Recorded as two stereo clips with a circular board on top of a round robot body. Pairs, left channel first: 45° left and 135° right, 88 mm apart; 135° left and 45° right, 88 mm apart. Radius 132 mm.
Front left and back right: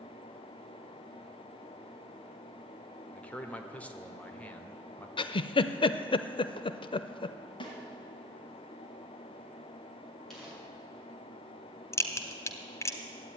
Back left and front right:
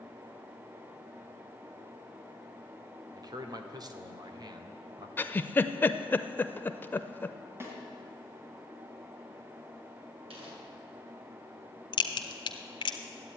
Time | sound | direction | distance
3.1 | a man speaking | 25° right | 1.5 m
5.2 | a giggle | 65° left | 0.5 m
7.6 | a snare drum | 20° left | 3 m
10.3 | crumpling | 40° right | 5 m
11.9 | a crack | 105° left | 1.2 m